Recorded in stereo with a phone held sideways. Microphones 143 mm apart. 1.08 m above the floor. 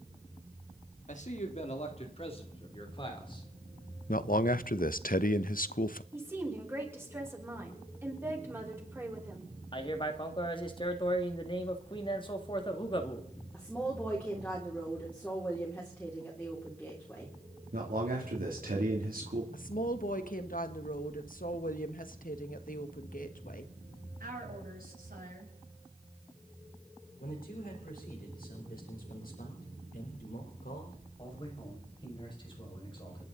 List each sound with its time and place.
1.1 s a man speaking: 55° left (ahead or behind), 2 m; by 3.5 s 35° left (ahead or behind), 3.5 m
4.1 s a man speaking: 70° left (ahead or behind), 0.8 m
6.1 s a woman speaking: 15° right (ahead or behind), 5 m
9.7 s a man speaking: 35° left (ahead or behind), 2.5 m
13.5 s a woman speaking: 10° left (ahead or behind), 3 m
17.7 s a man speaking: 75° right (ahead or behind), 3 m
19.5 s a woman speaking: 70° left (ahead or behind), 1.6 m
24.2 s a woman speaking: 85° right, 8 m
27.2 s a man speaking: 75° left (ahead or behind), 4 m
31.2 s a man speaking: 35° left (ahead or behind), 6 m